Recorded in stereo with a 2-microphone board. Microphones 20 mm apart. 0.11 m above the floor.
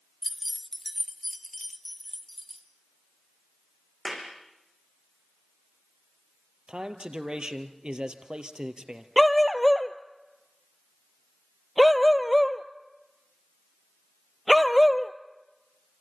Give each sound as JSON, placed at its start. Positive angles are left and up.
{"t": 0.2, "sound": "keys jangling", "side_deg": -5, "distance_m": 0.8}
{"t": 4.0, "sound": "a clap", "side_deg": 15, "distance_m": 6.5}
{"t": 6.7, "sound": "a man speaking", "side_deg": -55, "distance_m": 2.0}
{"t": 9.2, "sound": "a dog barking", "side_deg": 10, "distance_m": 0.9}